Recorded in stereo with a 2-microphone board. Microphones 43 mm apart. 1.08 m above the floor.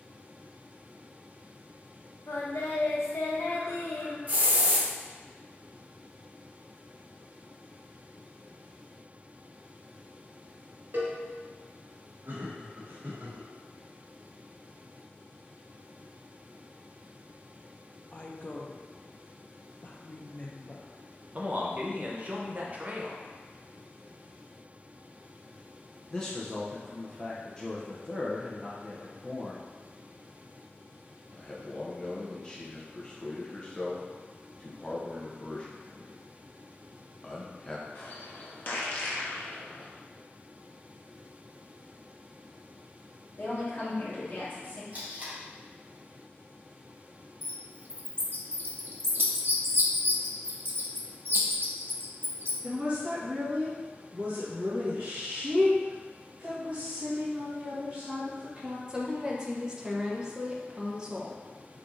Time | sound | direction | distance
2.3 | singing | 80° left | 0.7 m
4.3 | a hiss | 35° right (ahead or behind) | 1.5 m
10.9 | a cowbell | 65° right (ahead or behind) | 1.6 m
12.2 | laughter | 55° right (ahead or behind) | 2.0 m
18.1 | a woman speaking | 30° left (ahead or behind) | 0.6 m
21.4 | a man speaking | 40° right (ahead or behind) | 0.9 m
26.1 | a man speaking | 15° left (ahead or behind) | 0.6 m
31.3 | a man speaking | 20° left (ahead or behind) | 0.9 m
38.0 | a bird | 50° left (ahead or behind) | 1.0 m
43.4 | a woman speaking | 45° left (ahead or behind) | 1.7 m
44.9 | tape being pulled | 35° right (ahead or behind) | 2.0 m
47.4 | a bird | 55° right (ahead or behind) | 0.7 m
52.6 | a woman speaking | 30° right (ahead or behind) | 1.6 m
58.9 | a woman speaking | 20° right (ahead or behind) | 0.8 m